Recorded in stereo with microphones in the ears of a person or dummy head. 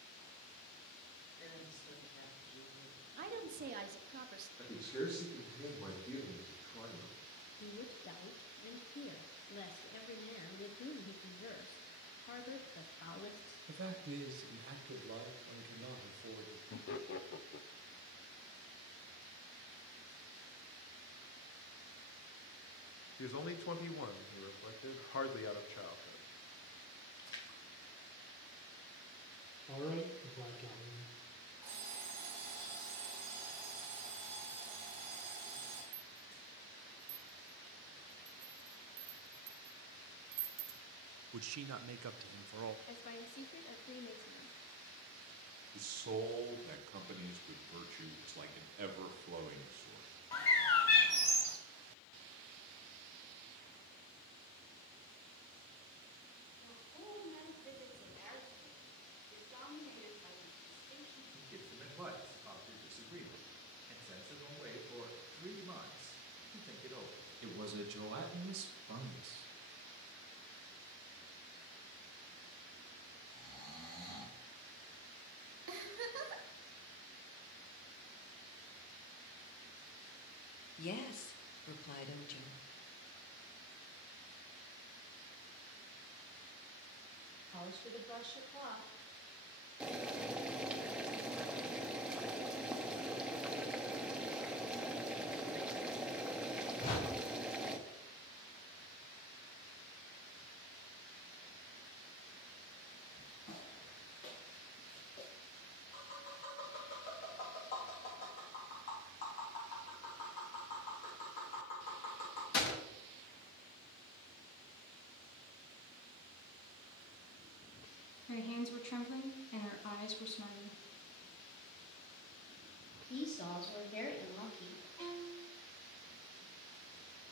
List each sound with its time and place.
1.4 s a woman speaking: 80° left, 5 m
3.2 s a woman speaking: 50° right (ahead or behind), 0.9 m
4.6 s a man speaking: 15° left (ahead or behind), 2.5 m
7.6 s a woman speaking: 45° left (ahead or behind), 0.7 m
13.7 s a man speaking: 65° right (ahead or behind), 1.6 m
16.7 s laughter: 55° left (ahead or behind), 0.6 m
23.2 s a man speaking: 65° left (ahead or behind), 0.9 m
27.2 s a splash: 25° left (ahead or behind), 1.2 m
29.7 s a man speaking: 25° left (ahead or behind), 1.5 m
31.6 s an alarm clock: 10° right (ahead or behind), 3 m
35.9 s a rattle: 65° right (ahead or behind), 1.5 m
41.3 s a man speaking: 85° right, 0.6 m
42.9 s a woman speaking: 45° left (ahead or behind), 0.8 m
45.7 s a man speaking: 45° right (ahead or behind), 1.1 m
50.3 s a bird: 10° left (ahead or behind), 0.5 m
56.6 s a woman speaking: 5° left (ahead or behind), 5 m
61.3 s a man speaking: 10° right (ahead or behind), 1.9 m
67.4 s a man speaking: 75° right (ahead or behind), 1.9 m
73.3 s snoring: 15° left (ahead or behind), 1.8 m
75.7 s a giggle: 65° right (ahead or behind), 1.3 m
80.8 s a woman speaking: 55° left (ahead or behind), 1.1 m
87.5 s a woman speaking: 20° left (ahead or behind), 3.5 m
89.8 s boiling: centre (ahead or behind), 0.8 m
96.8 s a whoosh: 60° left (ahead or behind), 4 m
103.2 s footsteps: 60° left (ahead or behind), 3.5 m; by 105.3 s 65° left (ahead or behind), 4.5 m
105.9 s tapping: 45° left (ahead or behind), 3 m
112.5 s a gunshot: 60° left (ahead or behind), 1.9 m
118.3 s a woman speaking: 70° left (ahead or behind), 2.5 m
123.1 s a woman speaking: 45° left (ahead or behind), 1.7 m
125.0 s a violin: 10° left (ahead or behind), 1.5 m